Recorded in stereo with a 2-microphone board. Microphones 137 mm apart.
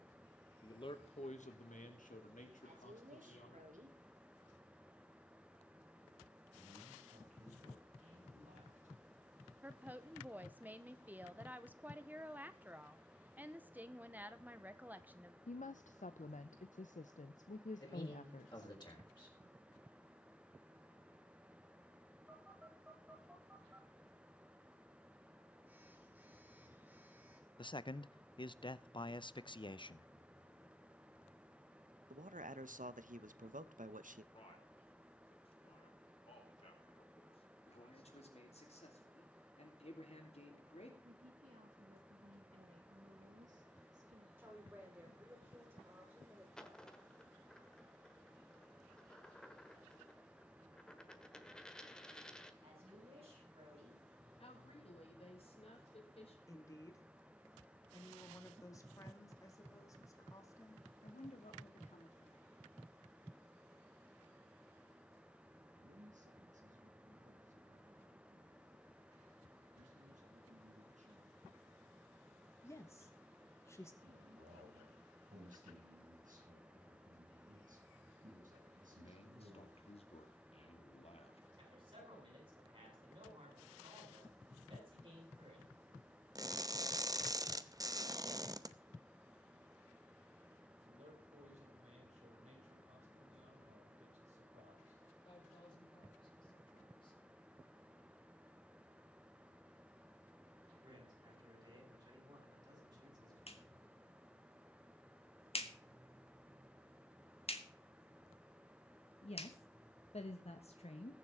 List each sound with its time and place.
0.6 s a man speaking: 25° left (ahead or behind), 1.5 m; by 3.6 s 65° left (ahead or behind), 4 m
2.6 s a woman speaking: 75° right (ahead or behind), 3.5 m
6.5 s a man speaking: 60° right (ahead or behind), 8.5 m
9.6 s a woman speaking: 15° right (ahead or behind), 0.9 m
15.5 s a woman speaking: 70° left (ahead or behind), 0.6 m
17.8 s a man speaking: 35° left (ahead or behind), 4.5 m
22.3 s a phone buzzing: 10° right (ahead or behind), 3 m
27.6 s a man speaking: 35° left (ahead or behind), 0.7 m
32.1 s a man speaking: 80° right, 0.9 m
34.3 s a man speaking: 45° left (ahead or behind), 4 m
37.7 s a man speaking: 55° left (ahead or behind), 4 m
41.0 s a woman speaking: 65° right (ahead or behind), 1.8 m
44.4 s a woman speaking: 20° right (ahead or behind), 5 m
46.6 s a dropped coin: 5° left (ahead or behind), 1.3 m
52.6 s a woman speaking: 45° right (ahead or behind), 7.5 m
54.4 s a woman speaking: 45° left (ahead or behind), 5 m
56.5 s a woman speaking: 25° left (ahead or behind), 1.9 m
61.0 s a woman speaking: 60° left (ahead or behind), 2.5 m
65.8 s a man speaking: 65° right (ahead or behind), 2.0 m
72.6 s a woman speaking: 20° left (ahead or behind), 1.3 m
74.0 s a man speaking: 85° right, 7 m
78.9 s a man speaking: 50° left (ahead or behind), 2.5 m
81.6 s a man speaking: 40° right (ahead or behind), 9.5 m
86.3 s crushing: 30° right (ahead or behind), 0.8 m
90.8 s a man speaking: 55° right (ahead or behind), 7 m
95.2 s a man speaking: 35° left (ahead or behind), 5.5 m
100.8 s a man speaking: 35° right (ahead or behind), 6.5 m
103.5 s a clap: 50° left (ahead or behind), 1.5 m
109.2 s a woman speaking: 50° left (ahead or behind), 1.3 m